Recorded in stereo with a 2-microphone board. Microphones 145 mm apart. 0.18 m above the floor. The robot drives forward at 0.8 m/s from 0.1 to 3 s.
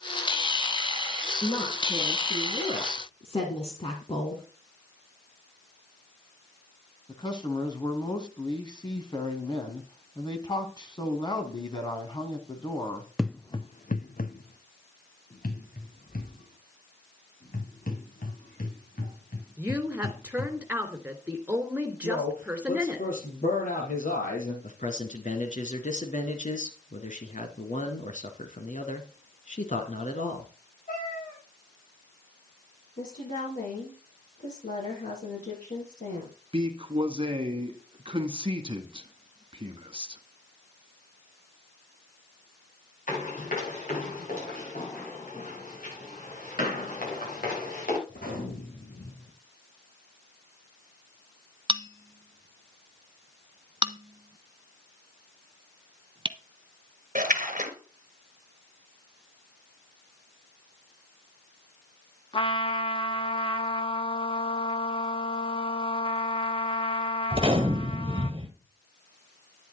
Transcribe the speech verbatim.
"Not care to what?" said Miss Stackpole. The customers were mostly seafaring men, and they talked so loudly that I hung at the door. "You have turned out of it the only just well, person in it." Let's first burn out his eyes. Of present advantages or disadvantages, whether she had the one or suffered from the other, she thought not at all. "Mister Dalmain, this letter has an Egyptian stamp." Beak was a conceited pianist.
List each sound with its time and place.
1.4 s a woman speaking: 30° left (ahead or behind), 3 m; by 4.4 s 40° left (ahead or behind), 2 m
7.1 s a man speaking: 30° left (ahead or behind), 1.7 m
13.2 s footsteps: 5° right (ahead or behind), 0.6 m; by 20.6 s 75° left (ahead or behind), 7.5 m
19.6 s a woman speaking: 10° right (ahead or behind), 2 m
22.0 s a man speaking: 75° left (ahead or behind), 6 m
24.6 s a man speaking: 55° left (ahead or behind), 2 m
30.9 s a cat meowing: 70° left (ahead or behind), 10 m
33.0 s a woman speaking: 75° left (ahead or behind), 8 m
36.5 s a man speaking: 40° right (ahead or behind), 1.4 m
43.1 s running footsteps: 65° left (ahead or behind), 9.5 m; by 48.0 s 80° left, 7 m
48.1 s a gunshot: 80° left, 5 m
51.7 s a bell: 35° right (ahead or behind), 0.6 m
57.1 s a splash: 65° right (ahead or behind), 1.5 m
62.3 s a trumpet: 35° left (ahead or behind), 0.7 m
67.3 s a gunshot: 35° right (ahead or behind), 1.6 m